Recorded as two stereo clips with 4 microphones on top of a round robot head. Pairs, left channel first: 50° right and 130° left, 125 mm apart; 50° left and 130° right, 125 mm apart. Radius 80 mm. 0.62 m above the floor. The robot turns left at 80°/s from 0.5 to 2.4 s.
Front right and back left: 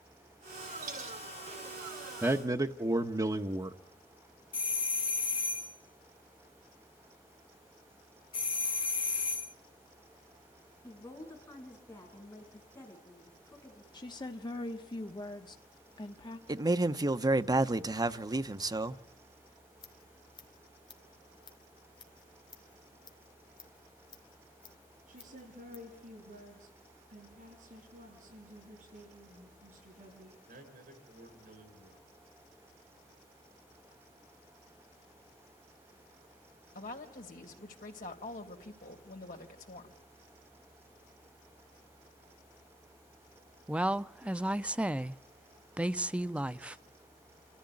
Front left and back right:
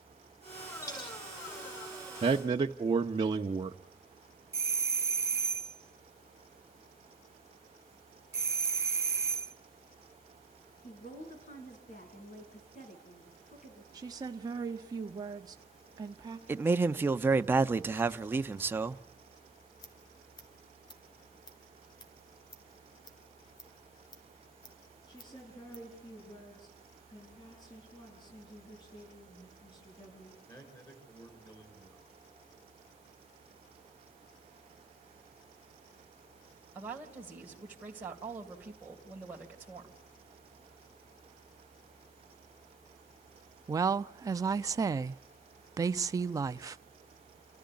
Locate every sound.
0.8 s a dropped coin: 120° left, 5.5 m; by 1.2 s 90° left, 5.5 m
2.2 s a man speaking: 160° right, 0.9 m; by 3.8 s 175° right, 0.9 m
4.5 s a doorbell: 75° right, 1.4 m
10.8 s a woman speaking: 20° left, 6.5 m
13.9 s a woman speaking: 85° right, 1.2 m
16.5 s a man speaking: 165° left, 0.8 m
19.8 s scissors: straight ahead, 2.5 m
25.1 s a woman speaking: 105° left, 8.5 m
30.5 s a man speaking: 115° left, 10 m
36.8 s a woman speaking: 55° right, 3 m
43.7 s a woman speaking: 160° right, 0.6 m